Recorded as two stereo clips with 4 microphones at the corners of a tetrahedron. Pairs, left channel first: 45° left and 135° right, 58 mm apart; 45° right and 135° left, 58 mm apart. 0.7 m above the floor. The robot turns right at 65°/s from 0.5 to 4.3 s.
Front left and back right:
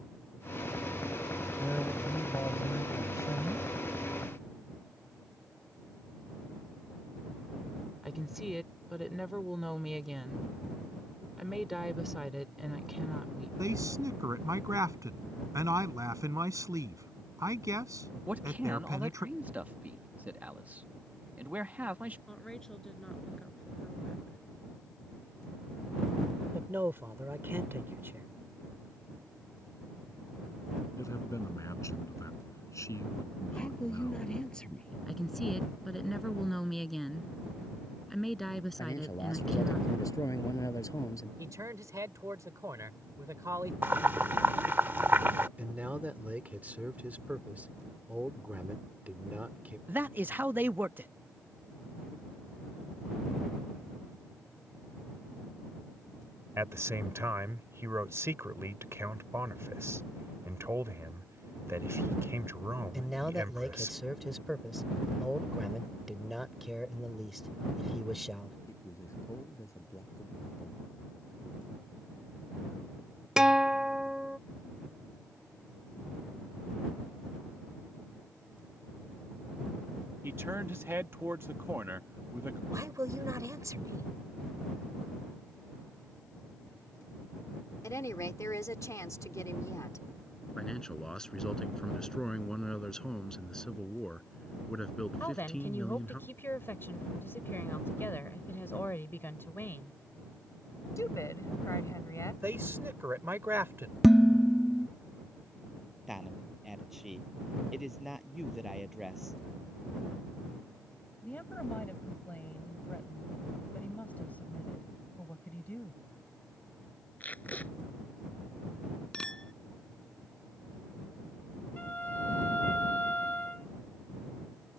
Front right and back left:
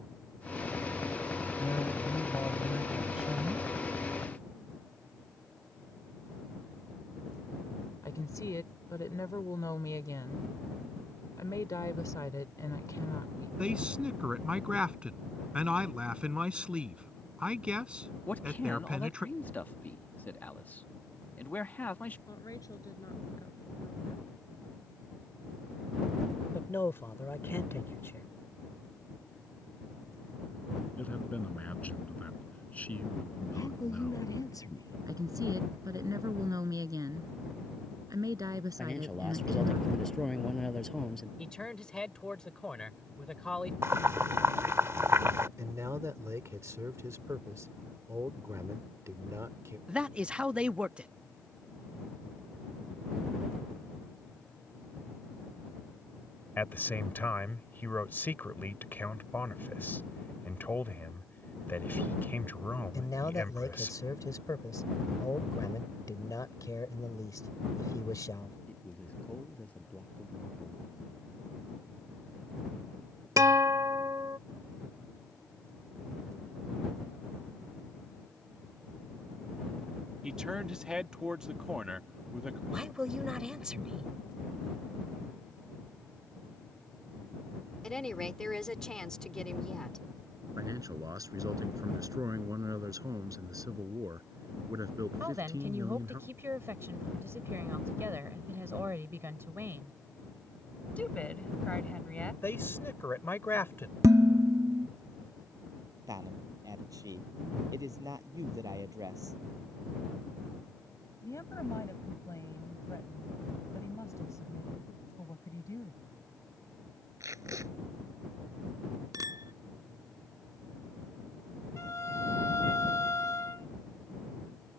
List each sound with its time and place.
1.6 s a man speaking: 45° right; by 3.7 s 90° left
8.0 s a woman speaking: 50° right
13.6 s a man speaking: 155° right
18.3 s a man speaking: 85° right
22.3 s a woman speaking: 35° right
26.5 s a man speaking: 90° right
31.0 s a man speaking: 20° left
33.5 s a woman speaking: 30° right
35.1 s a woman speaking: 130° left
38.8 s a man speaking: 40° left
41.4 s a man speaking: 120° right
43.8 s boiling: 175° left
45.6 s a man speaking: 165° left
49.9 s a man speaking: 165° right
56.6 s a man speaking: 100° right
62.9 s a man speaking: 50° right
68.7 s a man speaking: 20° left
73.4 s a guitar: 145° left
80.2 s a man speaking: 155° right
82.7 s a woman speaking: 145° right
87.8 s a woman speaking: 35° left
90.6 s a man speaking: 125° left
95.2 s a woman speaking: 95° left
101.0 s a woman speaking: 20° left
102.4 s a man speaking: 90° right
104.0 s dishes clattering: 140° left
106.1 s a man speaking: 140° left
111.2 s a woman speaking: 15° right
117.2 s tape being pulled: 105° left
119.1 s a clink: 120° left
121.8 s a violin: 15° right